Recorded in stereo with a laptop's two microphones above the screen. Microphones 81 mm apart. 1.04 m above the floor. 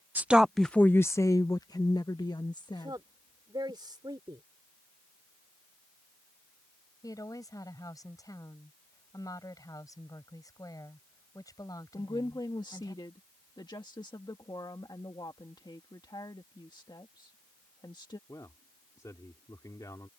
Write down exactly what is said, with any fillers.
Stop before you say what can never be unsaid. I felt very sleepy. He had always had a house in town, a moderate house in Berkeley Square, which belonged to him. When Gwynplaine was seated, the Justice of the Quorum and the Wapentake retired a few steps, and stood... Well, said he, looking down on...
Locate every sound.
0.1 s a woman speaking: 25° right (ahead or behind); by 3.7 s 75° left (ahead or behind)
2.7 s a woman speaking: 75° right (ahead or behind)
7.0 s a woman speaking: 50° left (ahead or behind)
11.9 s a woman speaking: 70° left (ahead or behind)
18.3 s a man speaking: 50° left (ahead or behind)